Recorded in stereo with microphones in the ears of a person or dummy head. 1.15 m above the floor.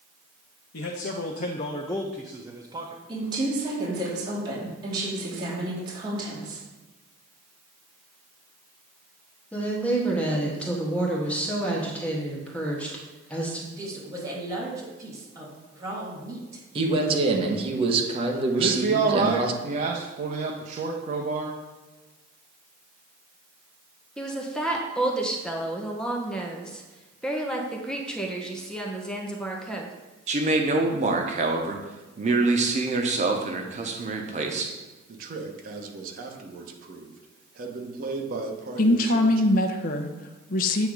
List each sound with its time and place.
0.7 s a man speaking: 70° left (ahead or behind), 0.8 m; by 3.0 s 30° right (ahead or behind), 0.8 m
3.1 s a woman speaking: 25° right (ahead or behind), 3 m
9.5 s a woman speaking: 10° left (ahead or behind), 1.4 m
13.7 s a woman speaking: 25° right (ahead or behind), 1.6 m
16.8 s a man speaking: 35° right (ahead or behind), 1.1 m
18.5 s a man speaking: 50° right (ahead or behind), 0.7 m
24.2 s a woman speaking: 5° left (ahead or behind), 0.7 m
30.3 s a man speaking: 35° right (ahead or behind), 0.7 m
35.1 s a man speaking: 50° right (ahead or behind), 1.0 m
38.8 s a woman speaking: 50° left (ahead or behind), 0.8 m